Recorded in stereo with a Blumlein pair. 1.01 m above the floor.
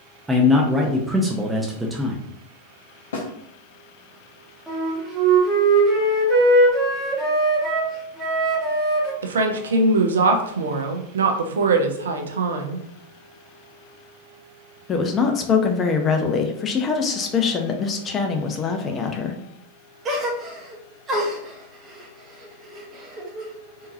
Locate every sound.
0.3 s a man speaking: 10° right, 0.5 m
3.1 s a snare drum: 60° left, 0.8 m
4.7 s a flute: 10° right, 1.1 m
9.2 s a woman speaking: 65° right, 0.6 m
14.9 s a woman speaking: 25° left, 0.7 m
20.1 s a gasp: 25° right, 0.8 m